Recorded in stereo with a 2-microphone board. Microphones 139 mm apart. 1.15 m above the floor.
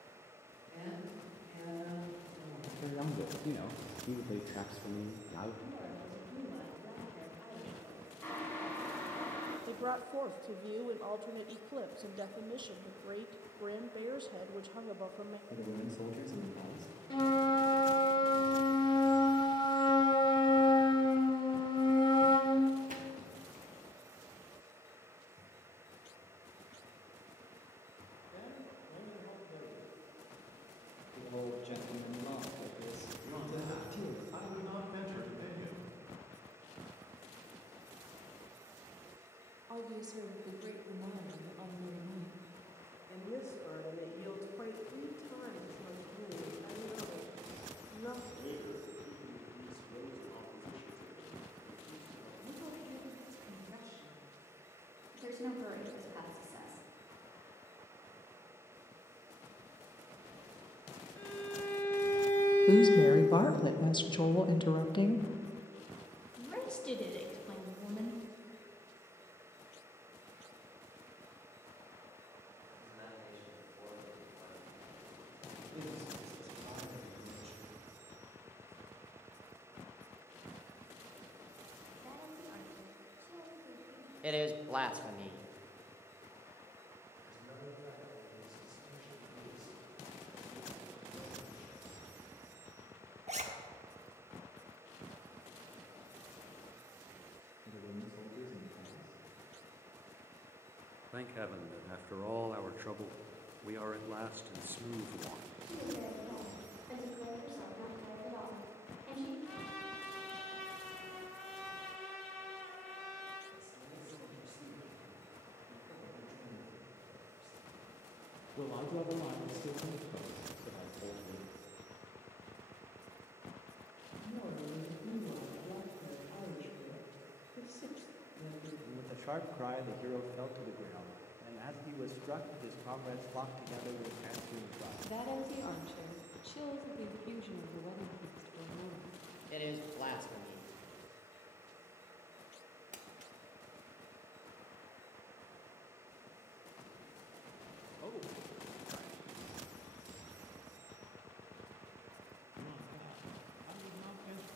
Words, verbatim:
I'm good, you know, you can play tracks for me loud. They brought forth to view an alternate eclipse and definition the great grim bear's head which hung above her mouth. The women soldiers in the past. Obviously, the great reminder of the unknown light. In this garden, it yields quite three times as much bloom as any other. Nothing. There's no hurry to have success. Who's Mary Bartlett? Master Joel interrupting. Grace did it, explained the woman. It is blasphemy. Thank heaven that after all our trouble, we are at last in smooth water. She was very alone, and declared herself not tired at all, and she... Well, I draw the line and still finish both, but I told you. No, the sixth. With a sharp cry, the hero fell to the ground, and as he was struck, his comrades flocked together with answering cries. That empty armchair chills at the infusion of the wedding feast for a moment. It is blasphemy.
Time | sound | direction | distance
0.7 | a woman speaking | 60° right (ahead or behind) | 3 m
2.8 | a man speaking | 40° left (ahead or behind) | 0.6 m
5.6 | a woman speaking | centre (ahead or behind) | 2.5 m
8.2 | boiling | 15° left (ahead or behind) | 1.7 m
9.7 | a woman speaking | 35° right (ahead or behind) | 0.5 m
15.5 | a man speaking | 70° left (ahead or behind) | 1.2 m
17.1 | a flute | 35° left (ahead or behind) | 0.7 m
22.9 | a splash | 75° right (ahead or behind) | 1.3 m
25.4 | footsteps | 5° left (ahead or behind) | 4.5 m
28.3 | a man speaking | 60° left (ahead or behind) | 1.6 m
31.1 | a man speaking | 55° left (ahead or behind) | 1.4 m
33.2 | a man speaking | 30° right (ahead or behind) | 2.5 m
39.7 | a woman speaking | 30° right (ahead or behind) | 1.4 m
43.1 | a woman speaking | 20° left (ahead or behind) | 1.7 m
48.3 | a man speaking | 40° left (ahead or behind) | 1.9 m
52.4 | a woman speaking | 25° right (ahead or behind) | 2 m
55.1 | a woman speaking | 25° right (ahead or behind) | 2.5 m
61.2 | a violin | 15° left (ahead or behind) | 1.6 m
62.7 | a woman speaking | 35° left (ahead or behind) | 0.8 m
66.4 | a woman speaking | 5° left (ahead or behind) | 1.4 m
72.7 | a man speaking | 15° right (ahead or behind) | 4.5 m
75.7 | a man speaking | 50° right (ahead or behind) | 2.5 m
82.0 | a woman speaking | 15° right (ahead or behind) | 1.3 m
84.2 | a man speaking | 10° right (ahead or behind) | 0.7 m
87.2 | a man speaking | 5° right (ahead or behind) | 4.5 m
93.3 | a zipper | 60° right (ahead or behind) | 1.1 m
97.7 | a man speaking | 35° left (ahead or behind) | 1.0 m
101.1 | a man speaking | 15° right (ahead or behind) | 0.5 m
105.6 | a woman speaking | 5° right (ahead or behind) | 4.5 m
109.5 | a trumpet | 5° left (ahead or behind) | 2 m
113.5 | a man speaking | 5° right (ahead or behind) | 2.5 m
118.6 | a woman speaking | 40° left (ahead or behind) | 0.8 m
124.2 | a woman speaking | 50° left (ahead or behind) | 1.7 m
128.8 | a man speaking | 20° right (ahead or behind) | 0.9 m
135.0 | a woman speaking | 45° left (ahead or behind) | 1.0 m
139.5 | a man speaking | 80° left | 1.0 m
142.9 | crumpling | 70° right (ahead or behind) | 0.9 m
148.0 | a man speaking | 25° left (ahead or behind) | 0.8 m
152.6 | a man speaking | 60° right (ahead or behind) | 0.6 m